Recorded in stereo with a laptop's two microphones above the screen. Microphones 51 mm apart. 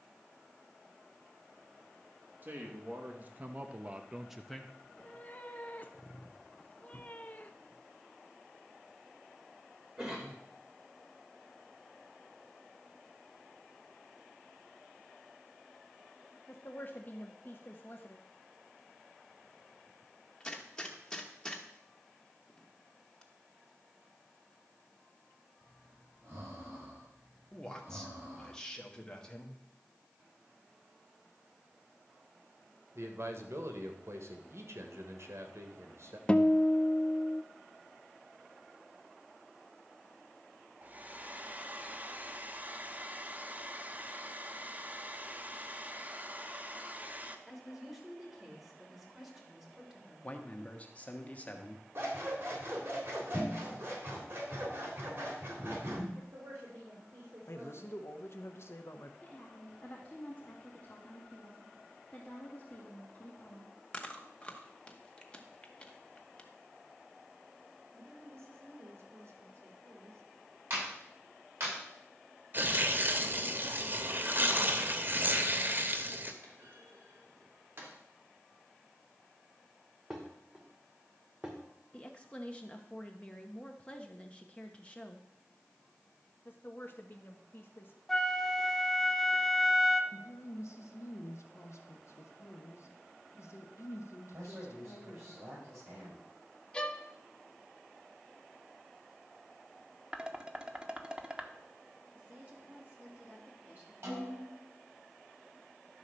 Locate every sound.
2.4 s a man speaking: 35° right (ahead or behind), 1.9 m; by 4.7 s 15° left (ahead or behind), 0.7 m
4.8 s a cat meowing: 30° left (ahead or behind), 0.7 m
10.0 s a cough: 15° right (ahead or behind), 4 m
16.5 s a woman speaking: 40° left (ahead or behind), 0.6 m
20.4 s a gunshot: 15° left (ahead or behind), 0.9 m
25.6 s breathing: 45° right (ahead or behind), 6.5 m
27.5 s a man speaking: 15° left (ahead or behind), 1.9 m
33.0 s a man speaking: 60° right (ahead or behind), 1.4 m
36.3 s a guitar: 20° left (ahead or behind), 0.6 m
40.8 s a hair dryer: 30° right (ahead or behind), 0.7 m
47.5 s a woman speaking: 5° right (ahead or behind), 3.5 m
50.2 s a man speaking: 30° left (ahead or behind), 1.0 m
52.0 s scissors: 45° right (ahead or behind), 3 m
56.1 s a woman speaking: 50° right (ahead or behind), 3 m
57.5 s a man speaking: 55° left (ahead or behind), 0.9 m
59.2 s a woman speaking: 30° left (ahead or behind), 2.5 m
63.9 s chewing: 20° left (ahead or behind), 0.9 m
67.9 s a woman speaking: 55° right (ahead or behind), 3 m
70.7 s a clap: 45° right (ahead or behind), 6 m
72.5 s tearing paper: 40° right (ahead or behind), 0.8 m
76.4 s a clunk: 40° right (ahead or behind), 3 m
80.1 s dishes clattering: 15° right (ahead or behind), 2 m
81.9 s a woman speaking: 25° left (ahead or behind), 0.7 m
86.5 s a woman speaking: 40° left (ahead or behind), 1.7 m
88.1 s a flute: 5° left (ahead or behind), 1.1 m
90.1 s a woman speaking: 65° left (ahead or behind), 1.3 m
94.3 s a man speaking: 50° right (ahead or behind), 5 m
96.7 s a violin: 20° left (ahead or behind), 0.7 m
100.1 s dishes clattering: 20° right (ahead or behind), 0.6 m
102.1 s a woman speaking: 25° right (ahead or behind), 3 m
104.0 s a snare drum: 50° right (ahead or behind), 6.5 m